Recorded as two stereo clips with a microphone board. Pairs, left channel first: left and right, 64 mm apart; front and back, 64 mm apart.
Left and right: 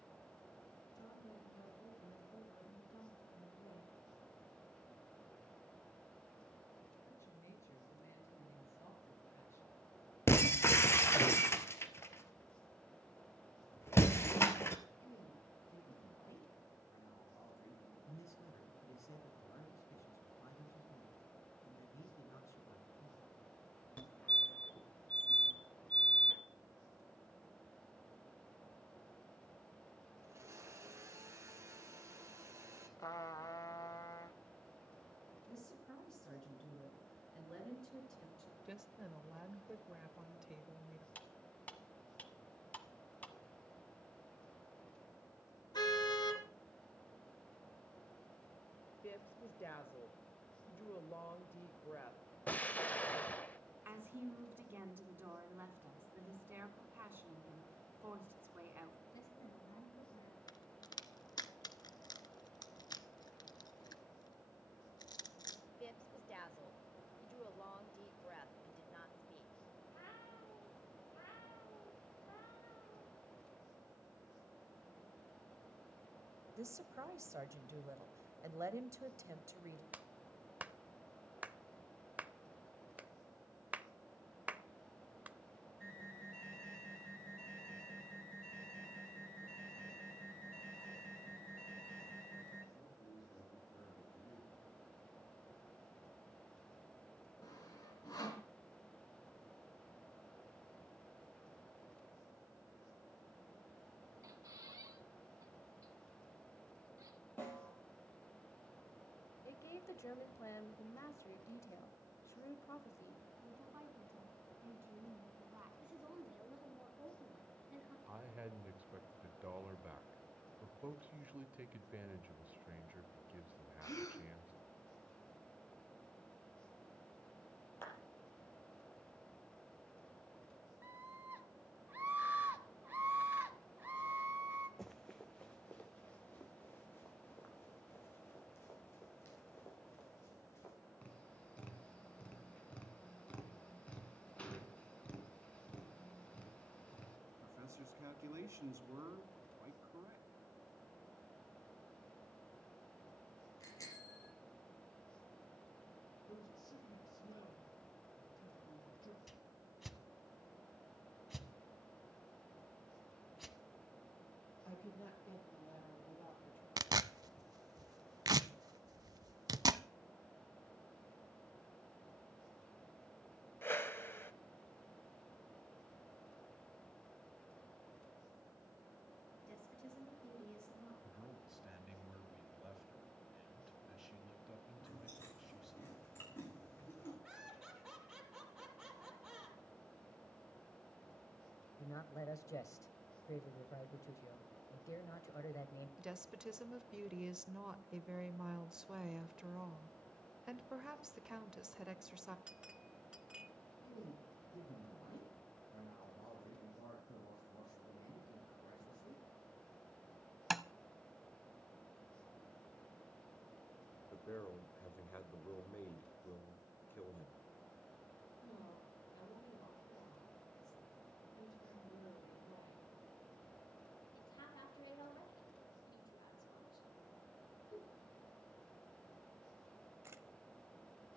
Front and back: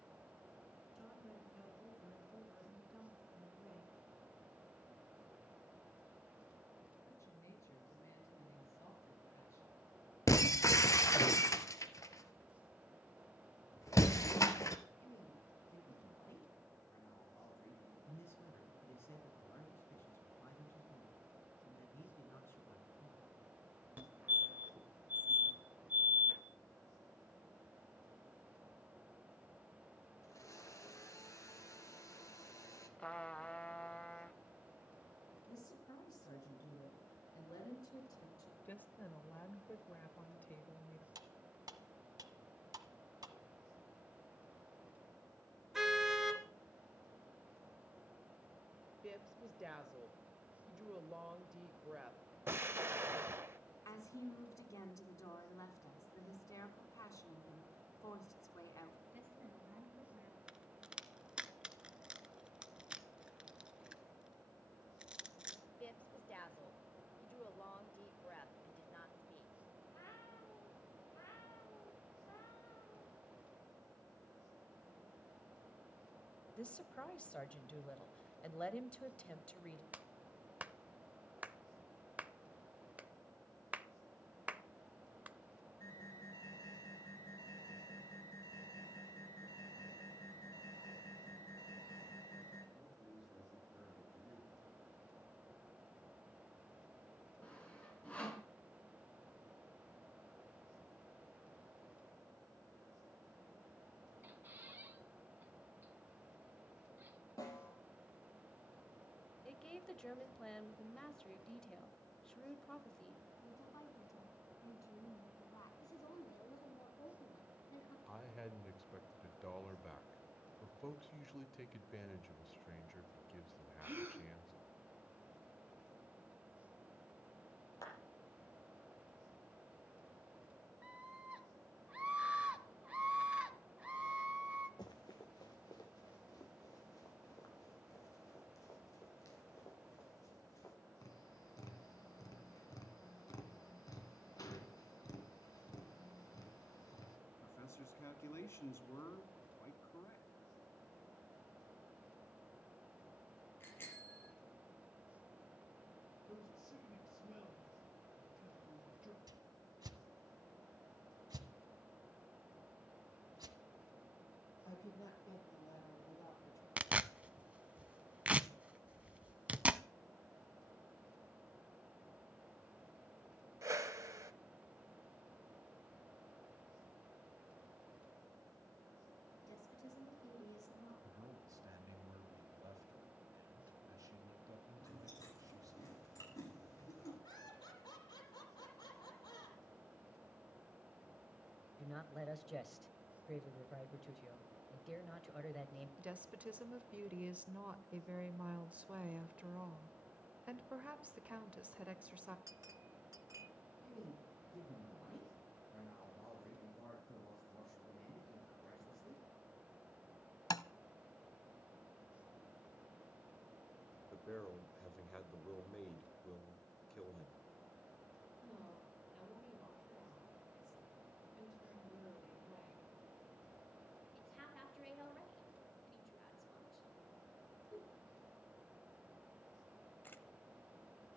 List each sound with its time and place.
0.9 s a woman speaking: 100° left, 4.5 m
7.1 s a woman speaking: 40° left, 7.5 m
10.3 s breaking glass: 40° left, 1.4 m
15.0 s a man speaking: 50° left, 7.5 m
18.1 s a man speaking: 50° left, 4 m
24.0 s a fire alarm: 140° left, 2.5 m
30.2 s a blender: 40° right, 1.6 m
33.0 s a trumpet: 70° left, 0.6 m
35.5 s a woman speaking: 10° left, 4.5 m
38.6 s a woman speaking: 20° right, 1.1 m
41.1 s cutlery clinking: 160° left, 1.3 m
45.7 s a car horn: 95° left, 3 m
49.0 s a woman speaking: 105° left, 1.1 m
52.5 s an explosion: 145° left, 0.6 m
53.9 s a woman speaking: 30° right, 3.5 m
59.1 s a woman speaking: 120° left, 5.5 m
60.5 s a crack: 105° left, 0.9 m
65.8 s a woman speaking: 35° left, 0.9 m
69.9 s a cat meowing: 45° left, 4.5 m
76.6 s a woman speaking: 65° right, 1.3 m
79.9 s a clap: 130° right, 0.7 m
85.8 s an alarm: 15° left, 7 m
92.7 s a man speaking: 105° left, 6.5 m
97.4 s sawing: 70° left, 5 m
104.2 s a squeak: 120° right, 1.9 m
107.4 s a snare drum: 30° left, 6 m
109.5 s a woman speaking: 75° left, 1.2 m
113.4 s a woman speaking: 35° right, 4 m
115.8 s a woman speaking: 15° right, 2.5 m
118.1 s a man speaking: 90° right, 1.0 m
123.8 s a gasp: 120° left, 2 m
127.8 s a clap: 35° left, 6.5 m
130.8 s a scream: 125° right, 1.1 m
134.8 s running footsteps: 5° left, 1.5 m; by 140.7 s 40° left, 7.5 m
141.0 s tapping: 20° left, 3 m
147.3 s a man speaking: 45° right, 2.5 m
153.6 s a bicycle bell: 55° left, 5.5 m
156.3 s a man speaking: 100° left, 6.5 m
159.3 s a whoosh: 175° right, 1.4 m
164.7 s a woman speaking: 30° left, 8 m
166.8 s tearing paper: 110° right, 0.6 m
173.6 s a whoosh: 145° left, 0.8 m
179.4 s a woman speaking: 15° left, 6.5 m
181.0 s a man speaking: 170° right, 2.5 m
184.8 s chewing: 35° left, 9.5 m
187.2 s laughter: 5° right, 8 m
191.8 s a man speaking: 90° left, 1.2 m
196.0 s a woman speaking: 150° right, 1.0 m
202.5 s a clink: 160° right, 1.0 m
203.8 s a man speaking: 85° left, 7.5 m
210.5 s tapping: straight ahead, 0.7 m
214.1 s a man speaking: 70° left, 1.5 m
218.4 s a woman speaking: 100° left, 9.5 m
224.2 s a woman speaking: 90° left, 5.5 m
227.7 s a giggle: 70° left, 9.5 m
230.0 s a camera shutter: 50° right, 1.1 m